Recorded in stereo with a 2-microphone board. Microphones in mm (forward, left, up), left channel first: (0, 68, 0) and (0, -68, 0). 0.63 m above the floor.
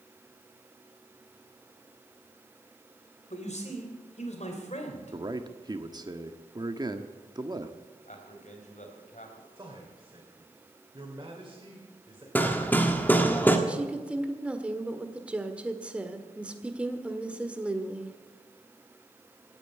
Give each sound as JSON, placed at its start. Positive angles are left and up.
{"t": 3.3, "sound": "a man speaking", "side_deg": 55, "distance_m": 3.0}
{"t": 5.1, "sound": "a man speaking", "side_deg": -30, "distance_m": 1.1}
{"t": 8.1, "sound": "a man speaking", "side_deg": 60, "distance_m": 3.5}
{"t": 9.6, "sound": "a man speaking", "side_deg": -30, "distance_m": 3.0}
{"t": 12.3, "sound": "hammering", "side_deg": 15, "distance_m": 1.4}
{"t": 13.7, "sound": "a woman speaking", "side_deg": -10, "distance_m": 1.5}